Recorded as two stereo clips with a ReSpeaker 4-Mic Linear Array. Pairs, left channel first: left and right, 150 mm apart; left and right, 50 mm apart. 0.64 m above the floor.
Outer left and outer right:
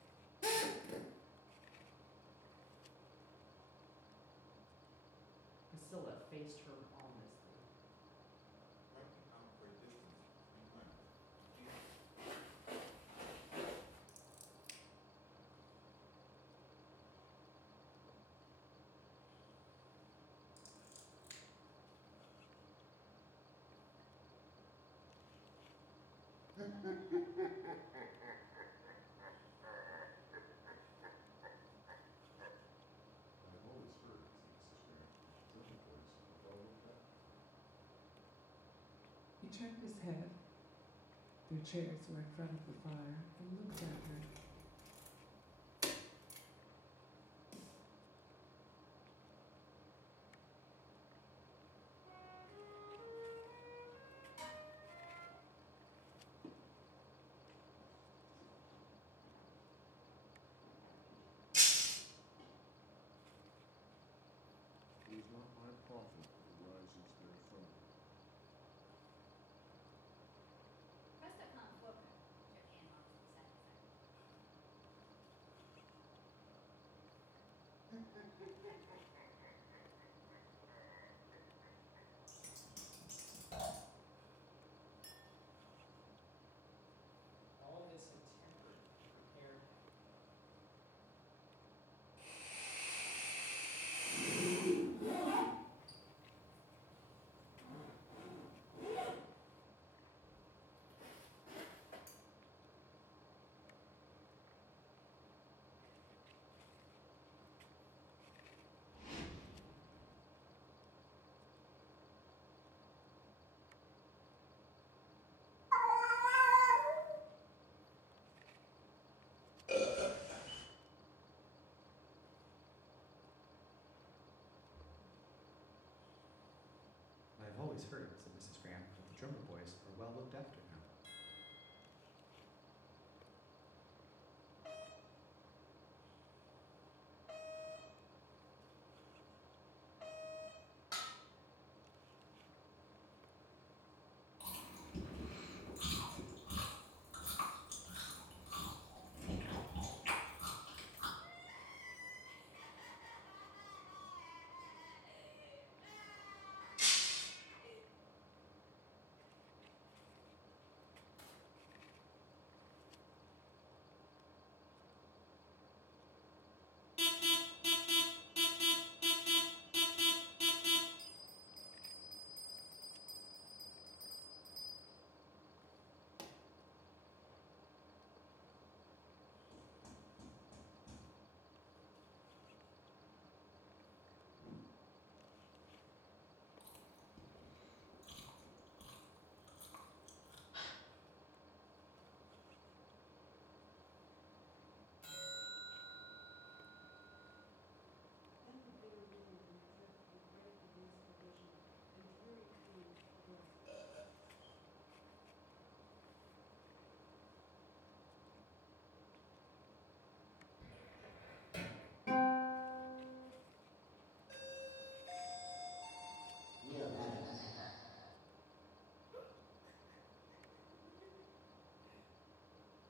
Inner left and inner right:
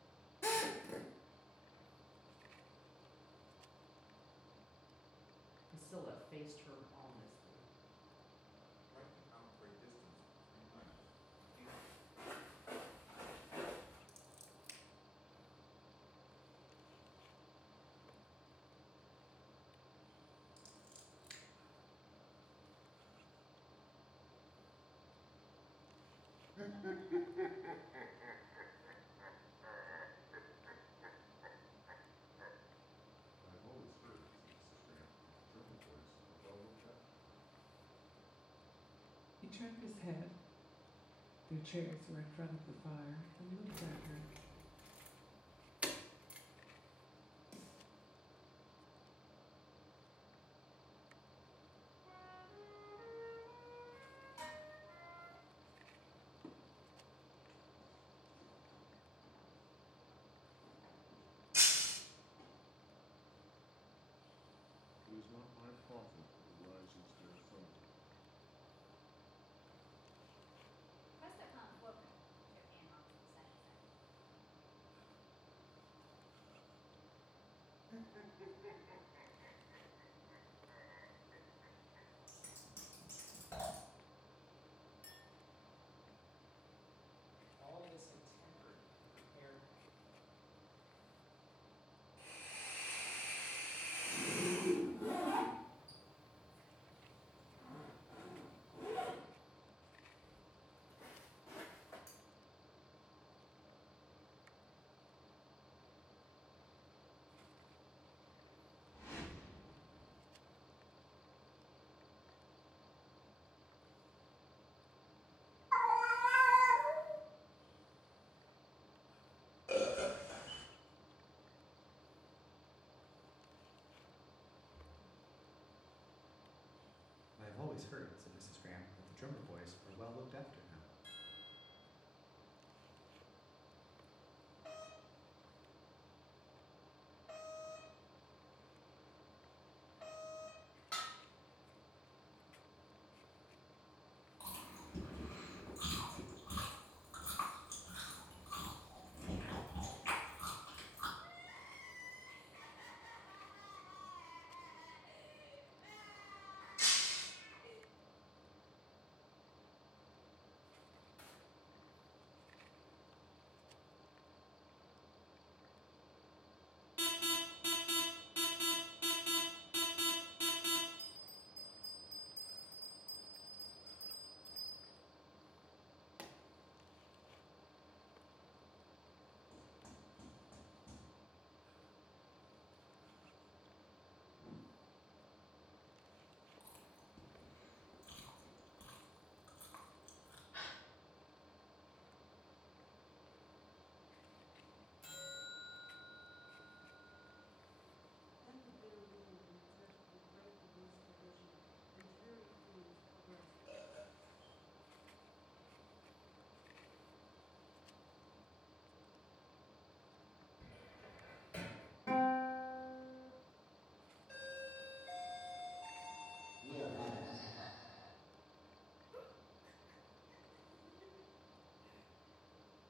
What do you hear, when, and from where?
0.4 s a drill: 55° left (ahead or behind), 1.1 m
5.7 s a woman speaking: 5° left (ahead or behind), 0.8 m
8.9 s a man speaking: 50° left (ahead or behind), 1.5 m
10.8 s footsteps: 35° left (ahead or behind), 1.0 m; by 14.0 s 70° left (ahead or behind), 3 m
14.1 s scissors: 65° right (ahead or behind), 0.6 m
20.6 s scissors: 15° left (ahead or behind), 1.0 m
26.6 s laughter: 25° right (ahead or behind), 0.6 m
33.4 s a man speaking: 65° left (ahead or behind), 2.5 m
39.4 s a woman speaking: 25° left (ahead or behind), 0.9 m
43.7 s keys jangling: 25° right (ahead or behind), 0.5 m
47.5 s a snare drum: 15° left (ahead or behind), 1.0 m
52.0 s a flute: 40° right (ahead or behind), 1.0 m
54.4 s dishes clattering: 80° left, 2.5 m
56.4 s footsteps: 45° right (ahead or behind), 0.8 m; by 62.5 s 75° left (ahead or behind), 2.5 m
61.5 s breaking glass: 60° right (ahead or behind), 0.5 m
65.1 s a man speaking: 15° left (ahead or behind), 0.5 m
71.2 s a woman speaking: 65° left (ahead or behind), 1.9 m
77.9 s laughter: 30° right (ahead or behind), 0.9 m
82.3 s scissors: 60° left (ahead or behind), 2.5 m
85.0 s a clink: 45° left (ahead or behind), 1.3 m
87.6 s a man speaking: 65° left (ahead or behind), 2.5 m
92.2 s a hiss: 60° left (ahead or behind), 1.9 m
94.0 s a zipper: 65° left (ahead or behind), 3 m
100.2 s footsteps: 40° left (ahead or behind), 0.7 m; by 102.0 s 70° left (ahead or behind), 2 m
102.1 s cutlery clinking: 70° left (ahead or behind), 1.3 m
108.9 s a whoosh: 60° left (ahead or behind), 1.7 m
115.7 s a scream: 20° right (ahead or behind), 0.7 m
119.7 s a bird: 60° left (ahead or behind), 1.1 m
124.8 s a splash: 5° right (ahead or behind), 0.5 m
127.3 s a man speaking: 5° right (ahead or behind), 0.8 m
131.0 s a chime: 45° left (ahead or behind), 1.7 m
134.6 s a doorbell: centre (ahead or behind), 1.2 m
140.9 s dishes clattering: 25° left (ahead or behind), 0.9 m
144.4 s chewing: 75° left (ahead or behind), 2.5 m
151.2 s crying: 60° left (ahead or behind), 1.6 m
156.8 s breaking glass: 65° left (ahead or behind), 1.5 m
161.2 s crushing: 35° left (ahead or behind), 1.2 m
167.0 s an alarm: 45° left (ahead or behind), 1.9 m
171.0 s a bell: 65° left (ahead or behind), 1.1 m
176.2 s a pop: 30° right (ahead or behind), 0.6 m
179.5 s knocking: 50° left (ahead or behind), 1.6 m
184.3 s a whoosh: 40° left (ahead or behind), 1.5 m
186.6 s chewing: 50° left (ahead or behind), 0.8 m
190.5 s a gasp: 40° left (ahead or behind), 1.0 m
195.0 s a bell: 5° left (ahead or behind), 0.5 m
198.4 s a woman speaking: 80° left, 3 m
203.7 s a bird: 50° left (ahead or behind), 1.3 m
210.6 s a cupboard door: 30° left (ahead or behind), 1.0 m
212.1 s a guitar: 75° left (ahead or behind), 1.8 m
214.3 s a doorbell: 20° left (ahead or behind), 2.0 m
219.1 s a giggle: 30° right (ahead or behind), 1.3 m